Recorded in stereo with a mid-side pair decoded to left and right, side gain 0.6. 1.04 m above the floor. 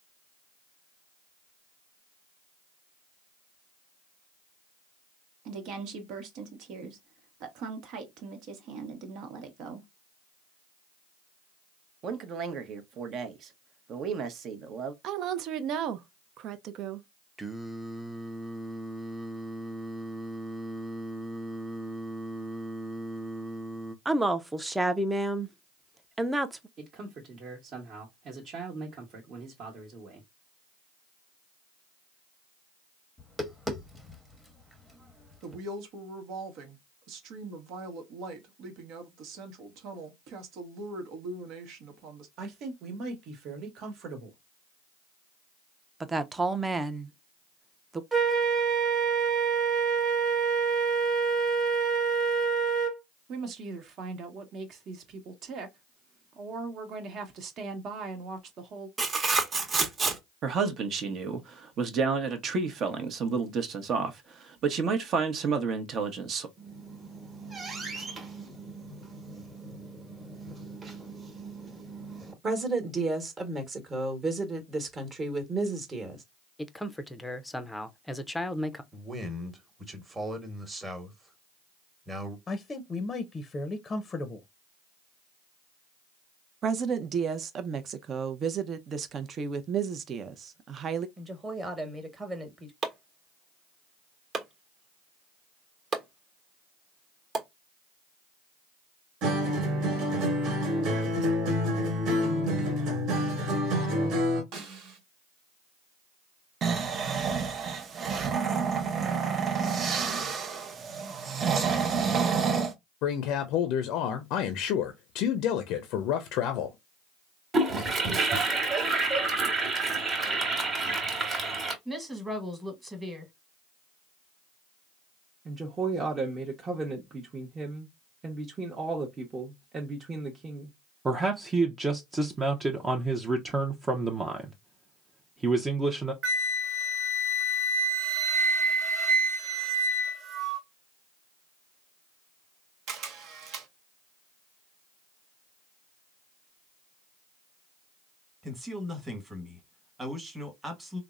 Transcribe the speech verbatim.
And again she burst into tears, but clung tight to Mitya's hand and did not let it go. One could linger here four days, but we must see the love. I'll answer it now, cried the girl. Do. I'm awful shabby, ma'am. And that's... It comforted her somehow, as a child may comfort when his father is away. The wheels were revolving. A stream of violet light leaping out of the central tunnel cast a lurid illumination upon the... I think we might be fairly comfortable. But that tall man... The... We must either find out what makes these people tick, or we're going to have to stand by and watch the whole... Her husband, she knew, was down at a tree felling some little distance off, but she might find some other intelligence. President Diaz of Mexico visited this country with Missus Diaz. It comforted her somehow, as a child may come. Wind, which had fallen in the south, now... I think we might be fairly comfortable. President Diaz of Mexico visited this country with Missus Diaz, a highly... And Jehoiada made a covenant between... Spring cap holders are, I am sure, too delicate for rough travel. Missus Ruggles looked severe. And Jehoiada made a covenant between him, and between all the people, and between the king. Perhaps he had just dismounted on his return from the mine. He was English enough... Conceal nothing from me. I wish to know absolute...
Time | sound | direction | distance
5.5 | a woman speaking | 70° right | 1.0 m
12.0 | a man speaking | 50° right | 0.8 m
15.0 | a woman speaking | 60° right | 0.5 m
17.4 | singing | 10° right | 0.6 m
24.1 | a woman speaking | 10° right | 0.5 m
26.8 | a man speaking | 45° right | 1.1 m
33.2 | tapping | 10° right | 0.9 m
35.4 | a woman speaking | 70° right | 1.0 m
42.4 | a man speaking | 60° right | 1.2 m
46.0 | a woman speaking | 20° right | 0.6 m
48.1 | a flute | 30° right | 1.2 m
53.3 | a woman speaking | 50° right | 1.0 m
59.0 | tearing paper | 30° right | 0.9 m
60.4 | a man speaking | 50° right | 0.8 m
66.6 | a squeak | 25° right | 1.1 m
72.4 | a woman speaking | 30° right | 1.1 m
76.6 | a man speaking | 5° left | 0.5 m
78.9 | a man speaking | 20° right | 1.1 m
82.5 | a man speaking | 25° left | 0.6 m
86.6 | a woman speaking | 40° right | 0.6 m
91.2 | a woman speaking | 20° right | 1.2 m
92.8 | chopping | 35° right | 1.1 m
99.2 | a guitar | 65° right | 1.4 m
104.5 | a snare drum | 65° right | 1.5 m
106.6 | snoring | 40° right | 0.7 m
113.0 | a man speaking | 70° left | 0.5 m
117.5 | a toilet flushing | 35° right | 1.3 m
121.8 | a woman speaking | 15° right | 1.3 m
125.5 | a woman speaking | 30° right | 0.8 m
131.1 | a man speaking | 25° right | 0.6 m
136.2 | a flute | 55° right | 1.1 m
142.9 | a camera shutter | 60° right | 0.9 m
148.4 | a man speaking | 15° right | 1.4 m